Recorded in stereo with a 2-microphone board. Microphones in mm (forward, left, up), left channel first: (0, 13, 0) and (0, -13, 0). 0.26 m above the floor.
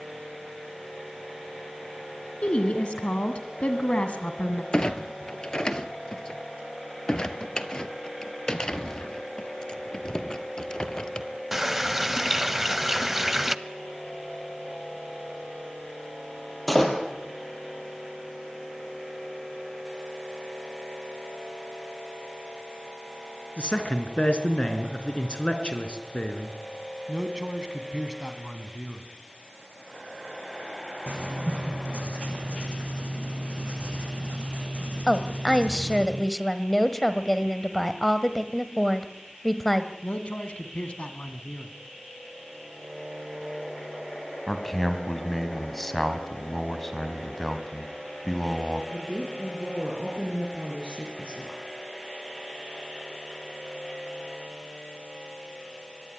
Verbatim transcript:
He is called the grasshopper method. The second bears the name of the intellectualist theory. No charge could pierce that line of theory. Oh, I am sure that we shall have no trouble getting them to buy all that they can afford, replied. No charge could pierce that line of theory. Our camp was made on the south and lower side of the delta, below all. The deep and lower open with under secrecy.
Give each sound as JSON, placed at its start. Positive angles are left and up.
{"t": 2.4, "sound": "a woman speaking", "side_deg": 55, "distance_m": 1.9}
{"t": 4.7, "sound": "a clunk", "side_deg": 30, "distance_m": 1.1}
{"t": 11.5, "sound": "a running tap", "side_deg": -15, "distance_m": 0.7}
{"t": 16.7, "sound": "a door slam", "side_deg": 5, "distance_m": 4.5}
{"t": 23.6, "sound": "a man speaking", "side_deg": 45, "distance_m": 3.5}
{"t": 27.1, "sound": "a man speaking", "side_deg": -30, "distance_m": 2.5}
{"t": 31.1, "sound": "writing", "side_deg": -55, "distance_m": 6.0}
{"t": 35.1, "sound": "a woman speaking", "side_deg": 10, "distance_m": 1.5}
{"t": 40.0, "sound": "a man speaking", "side_deg": 55, "distance_m": 2.5}
{"t": 44.5, "sound": "a man speaking", "side_deg": 10, "distance_m": 1.7}
{"t": 48.9, "sound": "a woman speaking", "side_deg": -50, "distance_m": 4.5}